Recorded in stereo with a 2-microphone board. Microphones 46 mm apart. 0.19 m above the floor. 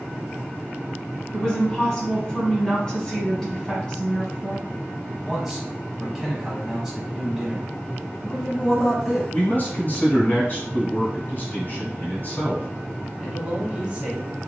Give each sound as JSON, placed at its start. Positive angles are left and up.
{"t": 1.3, "sound": "a woman speaking", "side_deg": 20, "distance_m": 1.3}
{"t": 5.2, "sound": "a man speaking", "side_deg": -5, "distance_m": 1.0}
{"t": 9.3, "sound": "a man speaking", "side_deg": 40, "distance_m": 1.7}
{"t": 13.2, "sound": "a man speaking", "side_deg": -20, "distance_m": 1.6}